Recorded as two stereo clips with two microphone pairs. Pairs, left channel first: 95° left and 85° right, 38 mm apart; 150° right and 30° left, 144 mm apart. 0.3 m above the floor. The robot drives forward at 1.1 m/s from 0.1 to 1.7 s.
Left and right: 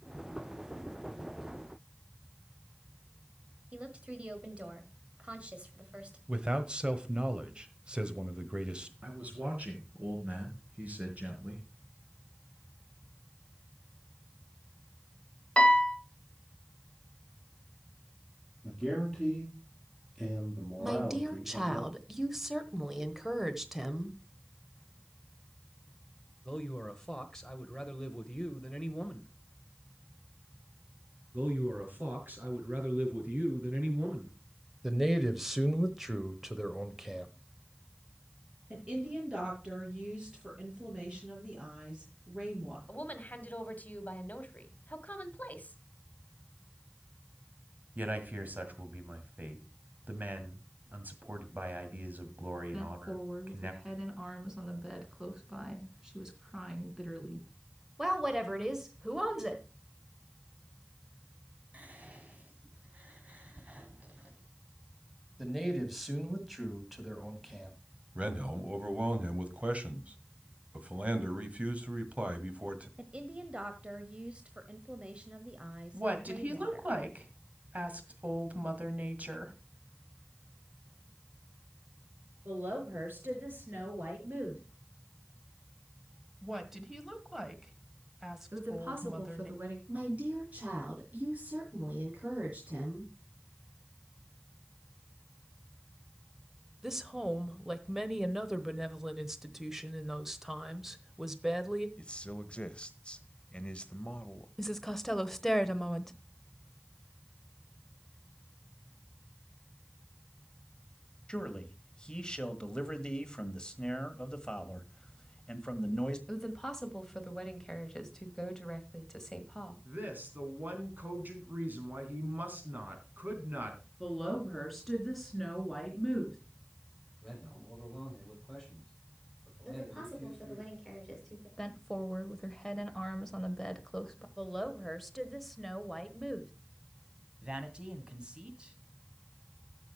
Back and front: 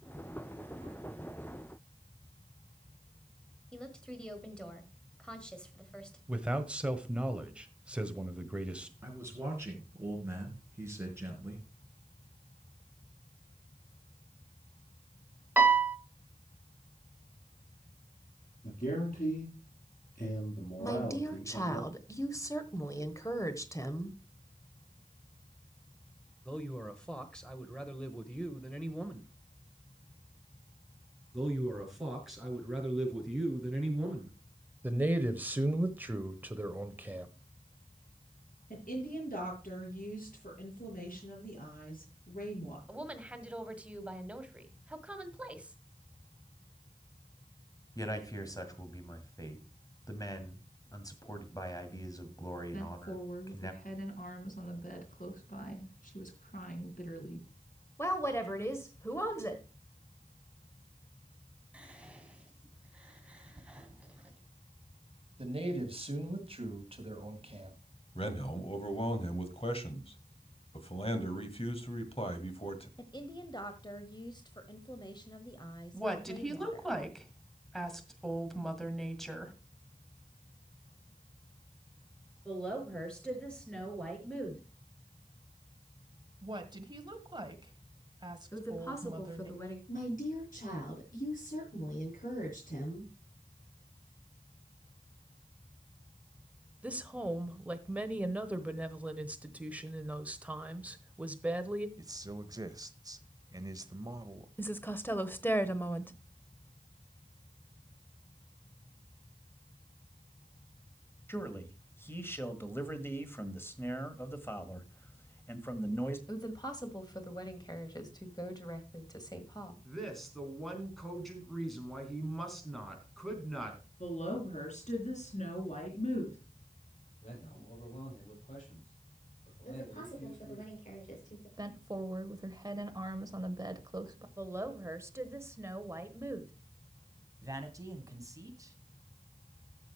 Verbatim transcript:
He looked through the open door, conscious for the first time. Without self-knowledge, says one of the greatest. I was watching, old man, he said gently. The guarantee and the morale. My dear child, you certainly encouraged him. Though you are a fox, I would rather live with you than any woman. Though you are a fox, I would rather live with you than any woman. The natives soon withdrew to their own camp. An Indian doctor used for inflammation of the eyes, rainwater. A woman handed over to you by a notary. How commonplace. Yet I fear such will be my fate. The men, unsupported by ideas of glory and honor, forward with her head and arms on the bed close by. She was crying bitterly. Well, whatever it is, who owns it? The natives soon withdrew to their own camp. Redhelm overwhelmed him with questions, but Philander refused to reply before... T An Indian doctor used for inflammation of the eyes. What did he look like? Asked Old Mother Nature. Below her stood the snow-white moon. What did he look like? Asked Old Mother Nature. It was impossible for the wedding. My dear child, you certainly encouraged him. This home, like many another benevolent institution in those times, was badly... It still exists, and is the model. Missus Costello stared a moment. Surely he shall deliver thee from the snare of the fowler, and from the noise... It was impossible for the wedding carriages to go directly to Saint Paul. This, the one cogent reason why he must not, could not... Below her stood the snow-white moon. Redhelm overwhelmed him with questions. It was impossible for the wedding carriages to... Bent forward with her head and arms on the bed close by. Below her stood the snow-white moon. Vanity and conceit?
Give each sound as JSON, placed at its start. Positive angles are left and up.
{"t": 3.7, "sound": "a woman speaking", "azimuth_deg": -70, "distance_m": 1.7}
{"t": 6.3, "sound": "a man speaking", "azimuth_deg": -45, "distance_m": 1.3}
{"t": 9.0, "sound": "a man speaking", "azimuth_deg": -40, "distance_m": 4.5}
{"t": 15.6, "sound": "a piano", "azimuth_deg": 90, "distance_m": 1.1}
{"t": 18.6, "sound": "a man speaking", "azimuth_deg": -170, "distance_m": 5.5}
{"t": 20.8, "sound": "a woman speaking", "azimuth_deg": -155, "distance_m": 1.2}
{"t": 26.4, "sound": "a man speaking", "azimuth_deg": 140, "distance_m": 1.0}
{"t": 31.3, "sound": "a man speaking", "azimuth_deg": -55, "distance_m": 4.5}
{"t": 34.8, "sound": "a man speaking", "azimuth_deg": -20, "distance_m": 0.9}
{"t": 38.7, "sound": "a woman speaking", "azimuth_deg": -155, "distance_m": 7.5}
{"t": 42.9, "sound": "a woman speaking", "azimuth_deg": 110, "distance_m": 1.5}
{"t": 48.0, "sound": "a man speaking", "azimuth_deg": -90, "distance_m": 2.0}
{"t": 52.7, "sound": "a woman speaking", "azimuth_deg": -160, "distance_m": 3.0}
{"t": 58.0, "sound": "a woman speaking", "azimuth_deg": -140, "distance_m": 1.4}
{"t": 61.7, "sound": "whispering", "azimuth_deg": -50, "distance_m": 2.5}
{"t": 65.4, "sound": "a man speaking", "azimuth_deg": 0, "distance_m": 2.5}
{"t": 68.2, "sound": "a man speaking", "azimuth_deg": -125, "distance_m": 1.7}
{"t": 73.0, "sound": "a woman speaking", "azimuth_deg": -115, "distance_m": 1.0}
{"t": 75.9, "sound": "a woman speaking", "azimuth_deg": -60, "distance_m": 1.9}
{"t": 82.5, "sound": "a woman speaking", "azimuth_deg": -65, "distance_m": 5.5}
{"t": 86.4, "sound": "a woman speaking", "azimuth_deg": -10, "distance_m": 1.5}
{"t": 88.5, "sound": "a woman speaking", "azimuth_deg": -80, "distance_m": 3.5}
{"t": 89.9, "sound": "a woman speaking", "azimuth_deg": -135, "distance_m": 5.5}
{"t": 96.8, "sound": "a woman speaking", "azimuth_deg": -30, "distance_m": 1.0}
{"t": 102.0, "sound": "a man speaking", "azimuth_deg": 65, "distance_m": 1.0}
{"t": 104.6, "sound": "a woman speaking", "azimuth_deg": 165, "distance_m": 0.9}
{"t": 111.3, "sound": "a man speaking", "azimuth_deg": 145, "distance_m": 1.5}
{"t": 116.3, "sound": "a woman speaking", "azimuth_deg": 165, "distance_m": 1.9}
{"t": 119.8, "sound": "a woman speaking", "azimuth_deg": -60, "distance_m": 3.5}
{"t": 124.0, "sound": "a woman speaking", "azimuth_deg": 180, "distance_m": 3.5}
{"t": 127.2, "sound": "a man speaking", "azimuth_deg": 180, "distance_m": 7.5}
{"t": 129.7, "sound": "a woman speaking", "azimuth_deg": 180, "distance_m": 7.0}
{"t": 131.6, "sound": "a woman speaking", "azimuth_deg": 25, "distance_m": 0.9}
{"t": 134.4, "sound": "a woman speaking", "azimuth_deg": 5, "distance_m": 1.1}
{"t": 137.4, "sound": "a man speaking", "azimuth_deg": -30, "distance_m": 2.0}